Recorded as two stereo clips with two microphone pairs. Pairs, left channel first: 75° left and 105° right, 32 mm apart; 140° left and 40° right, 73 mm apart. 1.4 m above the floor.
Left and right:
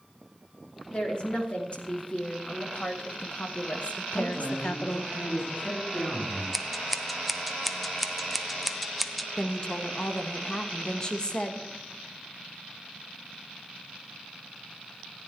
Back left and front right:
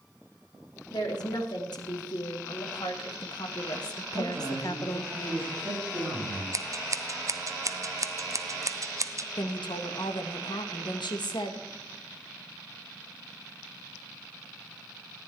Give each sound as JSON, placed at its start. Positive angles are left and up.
{"t": 0.9, "sound": "a woman speaking", "azimuth_deg": 130, "distance_m": 3.0}
{"t": 4.1, "sound": "a man speaking", "azimuth_deg": 15, "distance_m": 9.5}
{"t": 6.5, "sound": "scissors", "azimuth_deg": -10, "distance_m": 0.6}
{"t": 9.4, "sound": "a woman speaking", "azimuth_deg": 140, "distance_m": 1.7}